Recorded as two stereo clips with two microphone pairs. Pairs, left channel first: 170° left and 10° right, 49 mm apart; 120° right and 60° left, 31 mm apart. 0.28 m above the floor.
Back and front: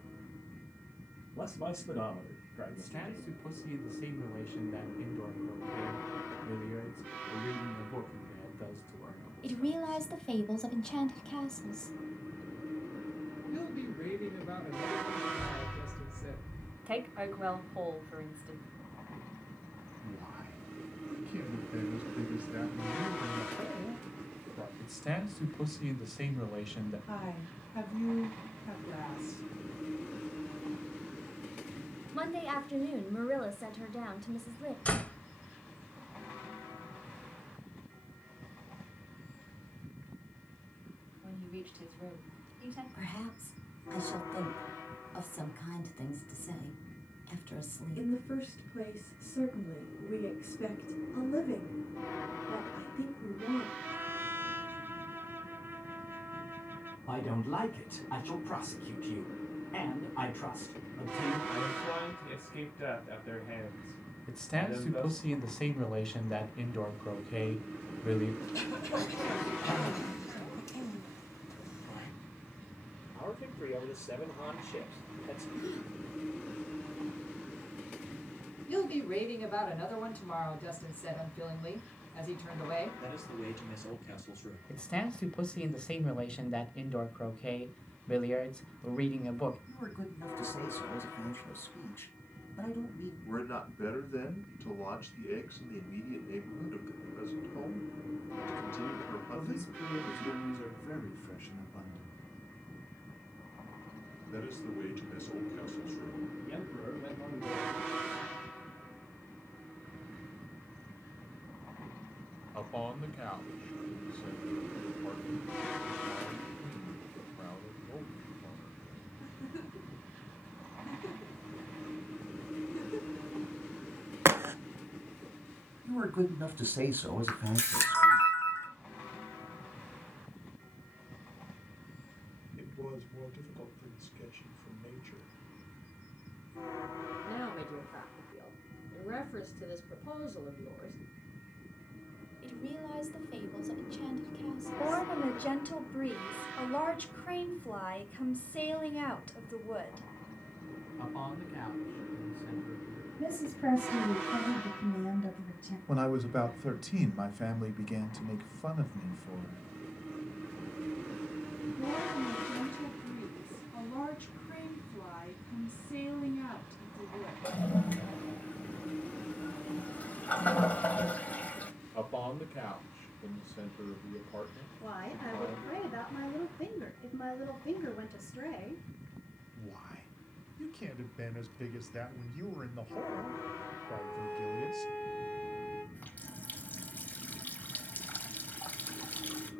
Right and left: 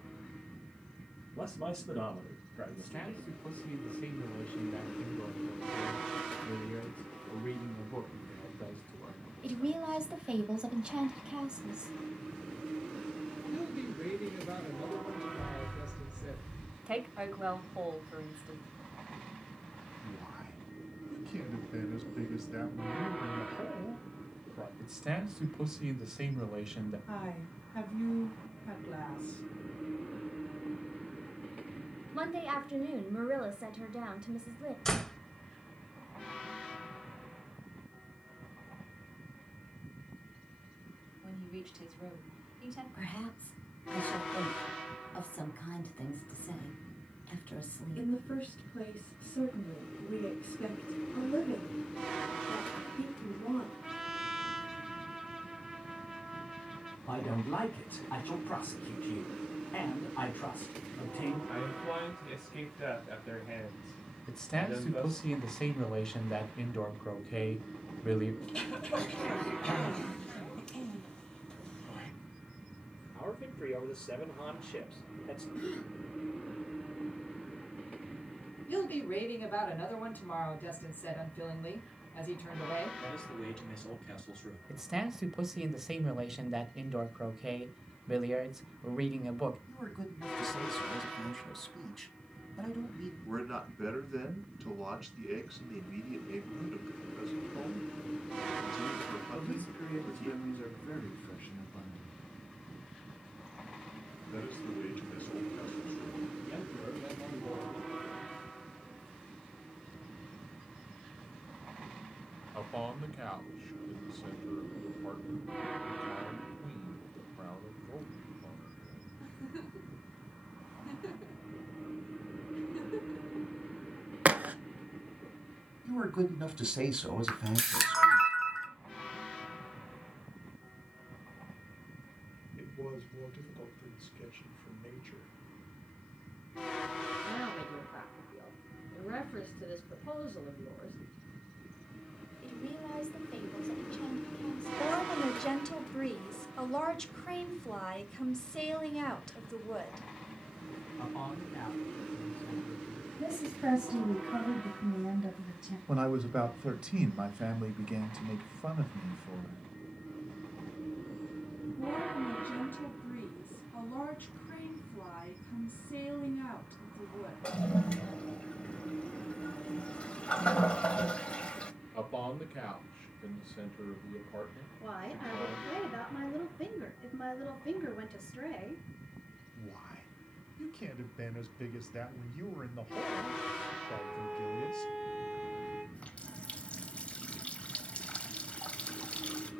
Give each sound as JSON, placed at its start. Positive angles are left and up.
{"t": 1.4, "sound": "a man speaking", "azimuth_deg": 175, "distance_m": 3.5}
{"t": 2.7, "sound": "a man speaking", "azimuth_deg": -160, "distance_m": 3.0}
{"t": 9.4, "sound": "a woman speaking", "azimuth_deg": 100, "distance_m": 1.3}
{"t": 13.5, "sound": "a woman speaking", "azimuth_deg": 130, "distance_m": 3.5}
{"t": 15.4, "sound": "an explosion", "azimuth_deg": -120, "distance_m": 1.2}
{"t": 16.9, "sound": "a woman speaking", "azimuth_deg": 30, "distance_m": 1.1}
{"t": 20.0, "sound": "a man speaking", "azimuth_deg": -25, "distance_m": 1.4}
{"t": 24.8, "sound": "a man speaking", "azimuth_deg": 75, "distance_m": 1.5}
{"t": 27.1, "sound": "a woman speaking", "azimuth_deg": 180, "distance_m": 4.0}
{"t": 32.1, "sound": "a woman speaking", "azimuth_deg": 85, "distance_m": 1.0}
{"t": 34.9, "sound": "a door slam", "azimuth_deg": -175, "distance_m": 0.6}
{"t": 41.2, "sound": "a woman speaking", "azimuth_deg": 5, "distance_m": 1.6}
{"t": 42.9, "sound": "a woman speaking", "azimuth_deg": -150, "distance_m": 2.5}
{"t": 48.0, "sound": "a woman speaking", "azimuth_deg": -160, "distance_m": 2.5}
{"t": 53.8, "sound": "a trumpet", "azimuth_deg": -15, "distance_m": 0.8}
{"t": 57.1, "sound": "a man speaking", "azimuth_deg": -145, "distance_m": 1.9}
{"t": 61.5, "sound": "a man speaking", "azimuth_deg": 145, "distance_m": 2.0}
{"t": 64.3, "sound": "a man speaking", "azimuth_deg": -130, "distance_m": 1.2}
{"t": 68.4, "sound": "throat clearing", "azimuth_deg": 170, "distance_m": 5.0}
{"t": 73.1, "sound": "a man speaking", "azimuth_deg": 165, "distance_m": 4.5}
{"t": 75.5, "sound": "a gasp", "azimuth_deg": 180, "distance_m": 4.0}
{"t": 78.7, "sound": "a woman speaking", "azimuth_deg": -135, "distance_m": 3.5}
{"t": 83.0, "sound": "a man speaking", "azimuth_deg": 170, "distance_m": 4.5}
{"t": 84.7, "sound": "a man speaking", "azimuth_deg": 125, "distance_m": 0.9}
{"t": 89.7, "sound": "a man speaking", "azimuth_deg": 155, "distance_m": 1.8}
{"t": 93.2, "sound": "a man speaking", "azimuth_deg": 140, "distance_m": 2.5}
{"t": 99.3, "sound": "a man speaking", "azimuth_deg": -160, "distance_m": 3.5}
{"t": 104.3, "sound": "a man speaking", "azimuth_deg": -160, "distance_m": 3.0}
{"t": 106.4, "sound": "a man speaking", "azimuth_deg": 125, "distance_m": 1.7}
{"t": 112.5, "sound": "a man speaking", "azimuth_deg": 160, "distance_m": 0.9}
{"t": 119.2, "sound": "a giggle", "azimuth_deg": 170, "distance_m": 2.5}
{"t": 124.2, "sound": "a crack", "azimuth_deg": 20, "distance_m": 0.5}
{"t": 125.8, "sound": "a man speaking", "azimuth_deg": 0, "distance_m": 1.6}
{"t": 127.3, "sound": "a camera shutter", "azimuth_deg": 145, "distance_m": 2.0}
{"t": 132.6, "sound": "a man speaking", "azimuth_deg": 175, "distance_m": 4.5}
{"t": 137.3, "sound": "a woman speaking", "azimuth_deg": -165, "distance_m": 3.0}
{"t": 142.4, "sound": "a woman speaking", "azimuth_deg": -110, "distance_m": 1.2}
{"t": 144.8, "sound": "a woman speaking", "azimuth_deg": -175, "distance_m": 1.3}
{"t": 151.0, "sound": "a man speaking", "azimuth_deg": -150, "distance_m": 2.5}
{"t": 153.2, "sound": "a woman speaking", "azimuth_deg": 120, "distance_m": 1.7}
{"t": 155.9, "sound": "a man speaking", "azimuth_deg": 75, "distance_m": 1.1}
{"t": 161.8, "sound": "a woman speaking", "azimuth_deg": -135, "distance_m": 3.0}
{"t": 167.4, "sound": "a toilet flushing", "azimuth_deg": -145, "distance_m": 0.6}
{"t": 171.9, "sound": "a man speaking", "azimuth_deg": 170, "distance_m": 4.0}
{"t": 174.8, "sound": "a woman speaking", "azimuth_deg": 165, "distance_m": 4.5}
{"t": 179.6, "sound": "a man speaking", "azimuth_deg": -110, "distance_m": 0.9}
{"t": 183.8, "sound": "a violin", "azimuth_deg": 125, "distance_m": 2.0}
{"t": 185.9, "sound": "a running tap", "azimuth_deg": -150, "distance_m": 0.8}